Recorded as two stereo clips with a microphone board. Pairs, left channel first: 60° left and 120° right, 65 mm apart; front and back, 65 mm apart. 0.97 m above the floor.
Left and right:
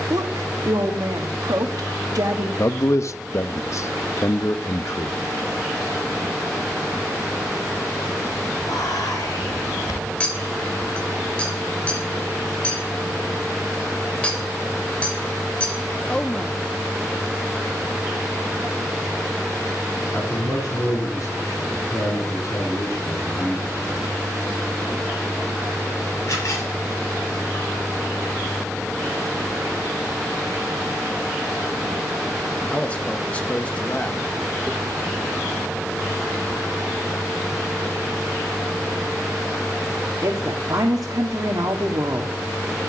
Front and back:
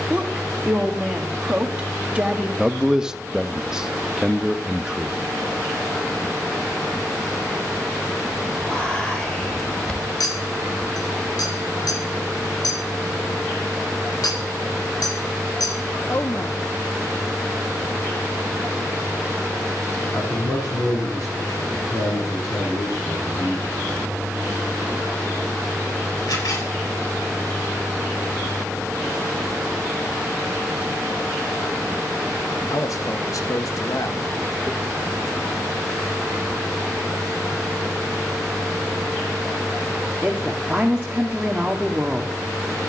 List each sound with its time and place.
0.1 s a woman speaking: 110° right, 1.7 m
2.6 s a man speaking: 100° left, 0.8 m
8.6 s whispering: 75° left, 4 m
10.2 s a clink: 10° right, 3.5 m
16.1 s a woman speaking: 10° right, 0.8 m
20.1 s a man speaking: 25° left, 8.5 m
26.3 s a camera shutter: 20° left, 9 m
32.7 s a man speaking: 5° right, 1.4 m
40.2 s a woman speaking: 105° right, 1.8 m